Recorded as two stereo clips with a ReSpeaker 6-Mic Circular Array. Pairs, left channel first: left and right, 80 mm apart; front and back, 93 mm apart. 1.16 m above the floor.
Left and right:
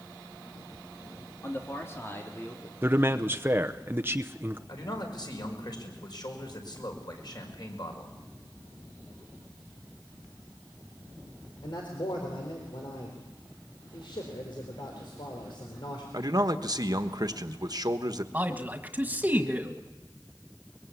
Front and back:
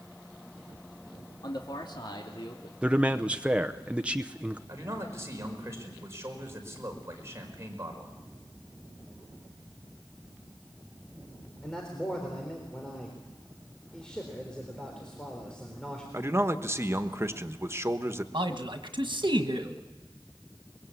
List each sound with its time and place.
1.4 s a man speaking: 35° left, 3 m; by 2.7 s 30° left, 4 m
2.8 s a man speaking: 115° right, 0.7 m
4.7 s a man speaking: 120° left, 5 m
11.6 s a man speaking: 80° left, 4 m
16.1 s a man speaking: 120° right, 1.3 m
18.3 s a man speaking: 155° right, 1.5 m